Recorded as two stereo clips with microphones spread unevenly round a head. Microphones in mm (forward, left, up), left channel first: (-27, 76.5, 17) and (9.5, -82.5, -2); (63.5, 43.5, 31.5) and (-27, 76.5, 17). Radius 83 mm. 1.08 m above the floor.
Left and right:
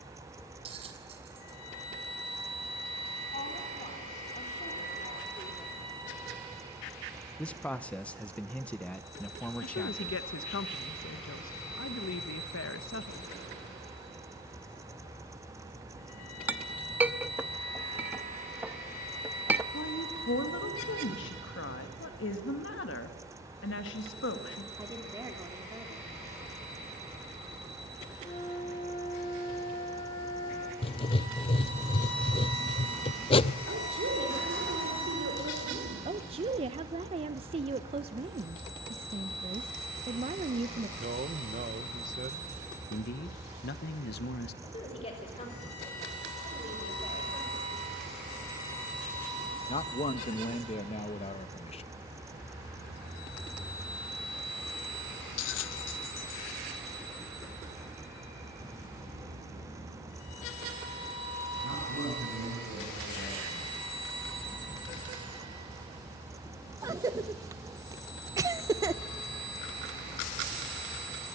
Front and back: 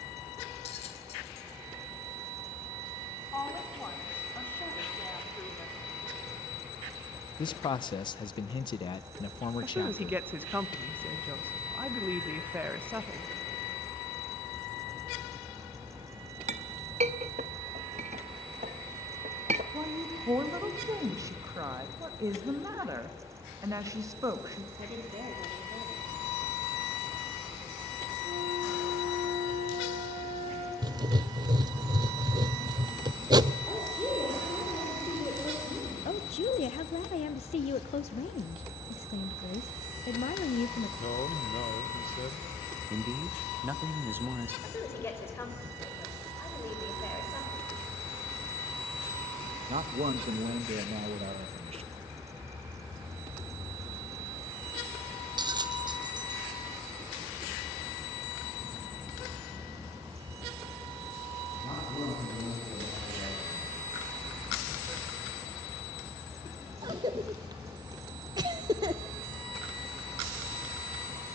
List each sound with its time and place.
0.7 s a bell: 20° right, 3 m
3.3 s a woman speaking: 50° left, 4 m
7.4 s a man speaking: 15° left, 0.6 m
9.6 s a woman speaking: 90° left, 0.8 m
16.5 s a clink: 160° right, 0.8 m
19.7 s a woman speaking: 110° left, 2 m
24.8 s a woman speaking: 150° right, 2.0 m
28.2 s a flute: 165° left, 4 m
30.8 s writing: 130° left, 0.5 m
33.7 s a woman speaking: 90° right, 5 m
36.0 s a woman speaking: 25° right, 0.7 m
41.0 s a man speaking: 45° right, 1.0 m
42.9 s a man speaking: 105° left, 1.2 m
44.6 s a woman speaking: 45° left, 5.5 m
49.7 s a man speaking: 160° left, 1.0 m
55.4 s a bell: 115° left, 0.5 m
61.6 s a man speaking: 85° right, 7 m
66.8 s a cough: 145° right, 0.5 m